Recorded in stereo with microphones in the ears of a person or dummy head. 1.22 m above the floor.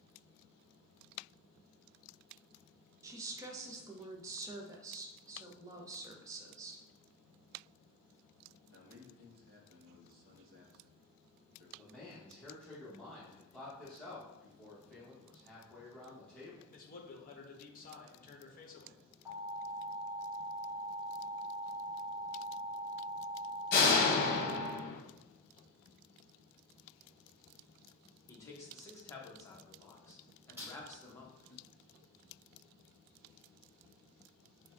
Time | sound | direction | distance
3.0 | a woman speaking | 15° right (ahead or behind) | 0.6 m
8.7 | a man speaking | 40° right (ahead or behind) | 0.8 m
11.8 | a man speaking | 5° left (ahead or behind) | 1.0 m
16.7 | a man speaking | 35° left (ahead or behind) | 0.7 m
19.2 | an alarm | 15° right (ahead or behind) | 1.4 m
23.7 | a door slam | 50° left (ahead or behind) | 0.8 m
28.3 | a man speaking | 15° left (ahead or behind) | 0.8 m
30.6 | breaking glass | 10° right (ahead or behind) | 1.4 m